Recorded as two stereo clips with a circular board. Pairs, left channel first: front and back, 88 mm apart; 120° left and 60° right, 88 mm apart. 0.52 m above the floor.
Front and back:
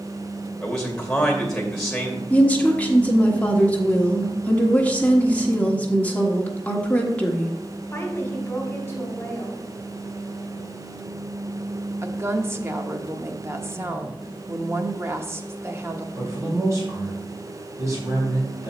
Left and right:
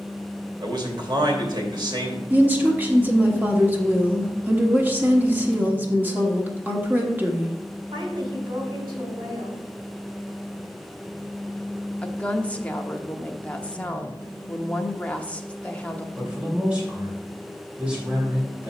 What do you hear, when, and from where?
0.6 s a man speaking: 85° right, 2.5 m
2.3 s a woman speaking: 45° right, 1.2 m
7.9 s a woman speaking: 70° right, 2 m
12.0 s a woman speaking: 175° left, 0.8 m
16.1 s a man speaking: 135° right, 3 m